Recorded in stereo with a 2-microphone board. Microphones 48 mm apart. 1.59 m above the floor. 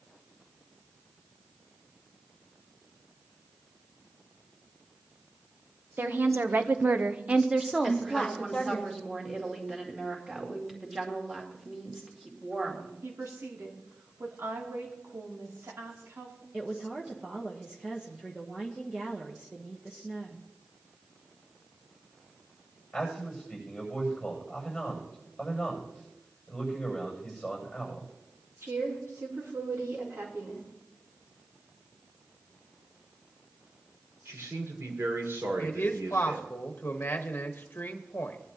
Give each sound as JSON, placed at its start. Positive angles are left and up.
{"t": 6.0, "sound": "a woman speaking", "side_deg": -45, "distance_m": 1.0}
{"t": 7.8, "sound": "a woman speaking", "side_deg": -10, "distance_m": 2.5}
{"t": 13.0, "sound": "a woman speaking", "side_deg": -70, "distance_m": 3.0}
{"t": 16.5, "sound": "a woman speaking", "side_deg": -15, "distance_m": 1.2}
{"t": 22.9, "sound": "a man speaking", "side_deg": 5, "distance_m": 7.5}
{"t": 28.6, "sound": "a woman speaking", "side_deg": -75, "distance_m": 4.5}
{"t": 34.2, "sound": "a man speaking", "side_deg": -75, "distance_m": 4.5}
{"t": 35.6, "sound": "a man speaking", "side_deg": 50, "distance_m": 1.2}